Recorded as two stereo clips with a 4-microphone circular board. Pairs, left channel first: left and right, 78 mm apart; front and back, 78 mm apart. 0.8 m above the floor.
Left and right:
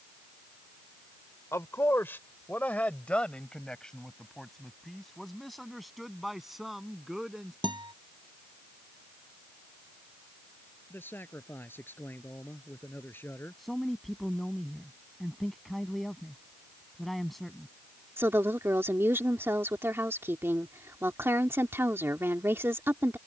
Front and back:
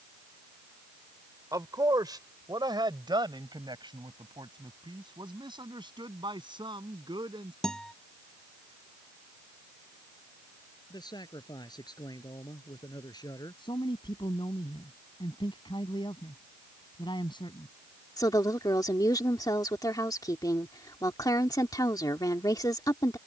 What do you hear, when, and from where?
1.5 s a man speaking: 140° left; by 7.5 s 175° right
7.6 s a guitar: 80° right
10.9 s a man speaking: 30° left
13.6 s a man speaking: straight ahead
18.2 s a woman speaking: 35° right